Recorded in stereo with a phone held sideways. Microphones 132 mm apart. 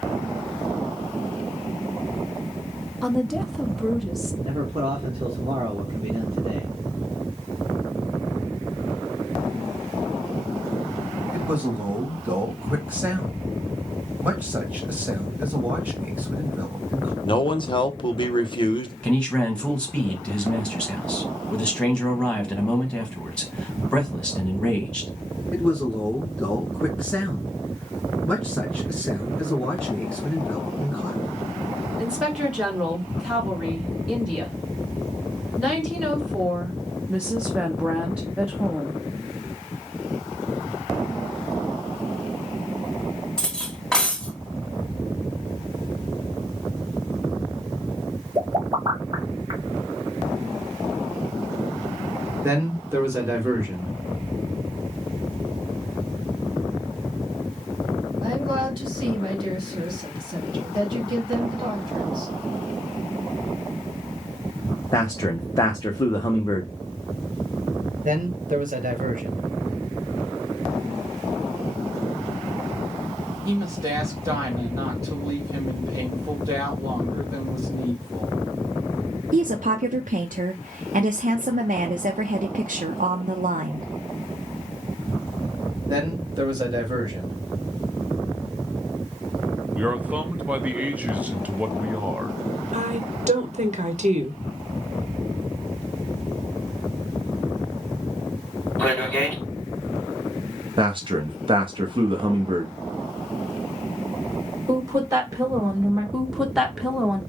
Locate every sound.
3.0 s a woman speaking: centre (ahead or behind), 1.0 m
4.4 s a man speaking: 40° right (ahead or behind), 1.2 m
11.3 s a man speaking: 10° right (ahead or behind), 1.6 m
17.2 s a man speaking: 40° left (ahead or behind), 0.8 m
19.0 s a man speaking: 10° left (ahead or behind), 1.5 m
25.5 s a man speaking: 5° left (ahead or behind), 1.8 m
32.0 s a woman speaking: 5° right (ahead or behind), 3 m
37.1 s a woman speaking: 10° right (ahead or behind), 0.7 m
43.4 s cutlery clinking: 5° left (ahead or behind), 1.5 m
48.4 s a pop: 30° right (ahead or behind), 1.2 m
52.4 s a man speaking: 20° right (ahead or behind), 1.9 m
58.2 s a woman speaking: 35° right (ahead or behind), 2.5 m
64.9 s a man speaking: 30° left (ahead or behind), 0.7 m
68.0 s a man speaking: 80° right, 1.0 m
73.5 s a woman speaking: 25° right (ahead or behind), 2.5 m
79.3 s a woman speaking: 85° right, 0.6 m
85.9 s a man speaking: 35° right (ahead or behind), 2 m
89.7 s a man speaking: 10° right (ahead or behind), 0.8 m
92.7 s a woman speaking: 60° right (ahead or behind), 0.9 m
98.8 s a man speaking: 15° left (ahead or behind), 1.2 m
100.8 s a man speaking: 40° right (ahead or behind), 0.8 m
104.7 s a woman speaking: 25° right (ahead or behind), 2.5 m
106.1 s a woman speaking: 5° right (ahead or behind), 1.3 m